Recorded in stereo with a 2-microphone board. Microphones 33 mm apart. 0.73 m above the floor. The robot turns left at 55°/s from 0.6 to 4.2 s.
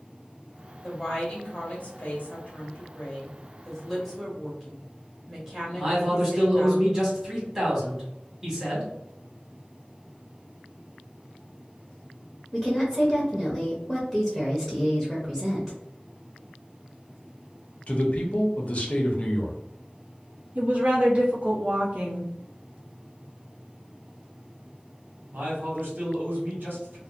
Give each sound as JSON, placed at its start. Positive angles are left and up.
{"t": 0.8, "sound": "a woman speaking", "azimuth_deg": 155, "distance_m": 1.1}
{"t": 5.8, "sound": "a man speaking", "side_deg": -15, "distance_m": 1.6}
{"t": 12.5, "sound": "a woman speaking", "side_deg": 0, "distance_m": 0.7}
{"t": 17.9, "sound": "a man speaking", "side_deg": 40, "distance_m": 0.7}
{"t": 20.6, "sound": "a woman speaking", "side_deg": -45, "distance_m": 0.9}
{"t": 25.3, "sound": "a man speaking", "side_deg": -70, "distance_m": 1.5}